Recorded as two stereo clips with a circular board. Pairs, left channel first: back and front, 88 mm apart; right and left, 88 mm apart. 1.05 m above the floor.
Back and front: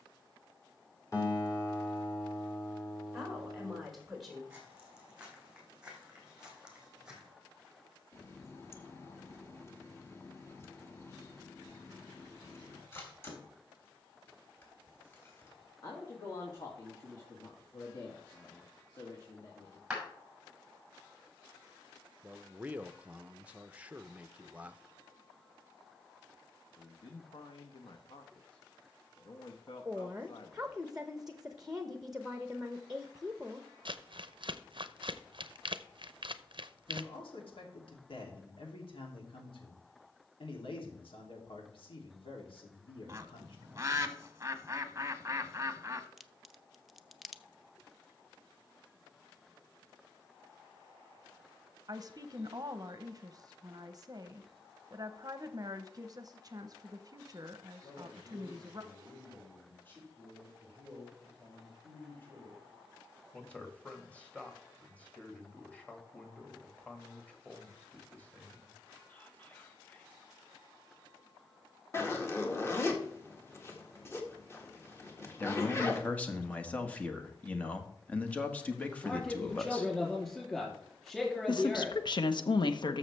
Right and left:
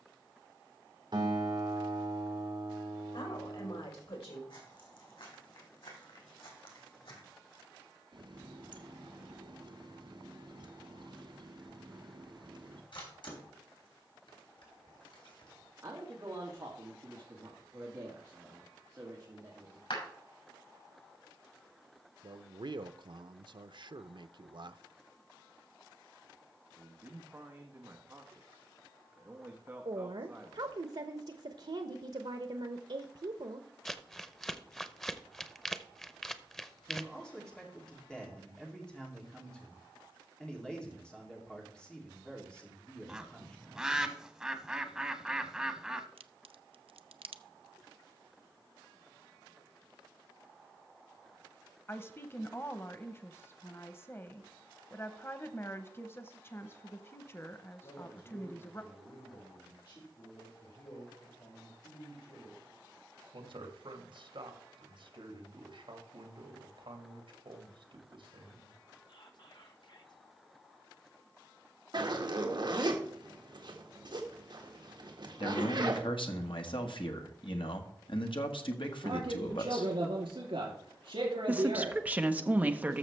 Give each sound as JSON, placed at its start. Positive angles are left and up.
{"t": 1.1, "sound": "a guitar", "azimuth_deg": 130, "distance_m": 4.5}
{"t": 3.1, "sound": "a woman speaking", "azimuth_deg": -85, "distance_m": 5.0}
{"t": 4.5, "sound": "footsteps", "azimuth_deg": -75, "distance_m": 4.5}
{"t": 8.1, "sound": "a running tap", "azimuth_deg": 120, "distance_m": 1.1}
{"t": 12.9, "sound": "a camera shutter", "azimuth_deg": -115, "distance_m": 3.5}
{"t": 15.8, "sound": "a man speaking", "azimuth_deg": 140, "distance_m": 2.0}
{"t": 19.9, "sound": "a clap", "azimuth_deg": -80, "distance_m": 6.0}
{"t": 22.2, "sound": "a man speaking", "azimuth_deg": 75, "distance_m": 0.6}
{"t": 26.8, "sound": "a man speaking", "azimuth_deg": 155, "distance_m": 1.1}
{"t": 29.9, "sound": "a woman speaking", "azimuth_deg": 85, "distance_m": 0.8}
{"t": 33.9, "sound": "crumpling", "azimuth_deg": -5, "distance_m": 0.6}
{"t": 36.9, "sound": "a man speaking", "azimuth_deg": -170, "distance_m": 3.0}
{"t": 43.1, "sound": "a bird", "azimuth_deg": 10, "distance_m": 1.0}
{"t": 46.2, "sound": "a crack", "azimuth_deg": 90, "distance_m": 0.5}
{"t": 51.9, "sound": "a woman speaking", "azimuth_deg": -35, "distance_m": 0.9}
{"t": 57.8, "sound": "a man speaking", "azimuth_deg": -110, "distance_m": 6.5}
{"t": 63.3, "sound": "a man speaking", "azimuth_deg": 105, "distance_m": 2.0}
{"t": 69.1, "sound": "whispering", "azimuth_deg": -110, "distance_m": 1.4}
{"t": 71.9, "sound": "a zipper", "azimuth_deg": 120, "distance_m": 1.7}
{"t": 75.4, "sound": "a man speaking", "azimuth_deg": -105, "distance_m": 1.4}
{"t": 79.0, "sound": "a man speaking", "azimuth_deg": 95, "distance_m": 2.5}
{"t": 81.5, "sound": "a woman speaking", "azimuth_deg": 160, "distance_m": 1.0}